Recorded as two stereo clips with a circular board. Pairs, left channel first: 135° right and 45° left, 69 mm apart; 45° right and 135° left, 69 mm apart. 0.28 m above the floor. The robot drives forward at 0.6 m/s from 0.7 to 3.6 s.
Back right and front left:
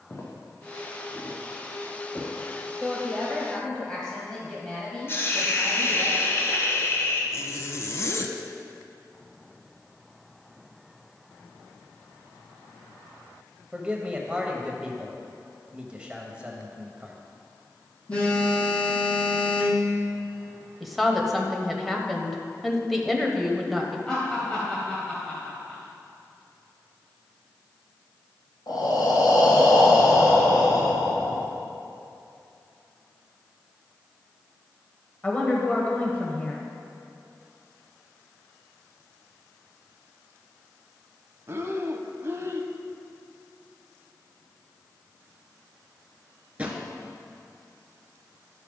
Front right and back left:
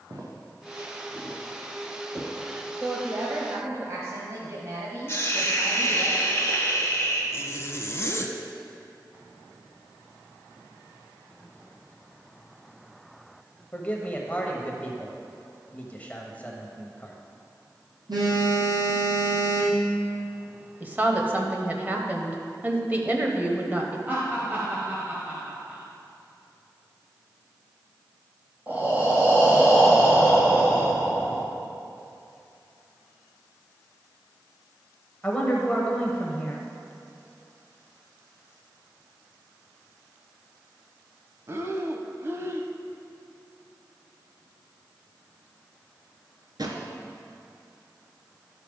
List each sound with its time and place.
0.1 s footsteps: 170° left, 2.5 m; by 2.3 s straight behind, 5 m
2.8 s a woman speaking: 130° left, 1.0 m; by 6.1 s 155° left, 1.3 m
5.1 s a hiss: 90° right, 1.6 m
7.3 s a zipper: 95° right, 0.7 m
13.7 s a man speaking: 10° right, 1.1 m
18.1 s a phone buzzing: 150° left, 2 m
20.8 s a woman speaking: 135° left, 0.9 m
24.1 s laughter: 160° left, 1.7 m
28.7 s breathing: 155° right, 2.5 m
35.2 s a woman speaking: 95° right, 1.1 m
41.5 s breathing: 90° left, 0.6 m
46.6 s a drawer: 115° left, 1.2 m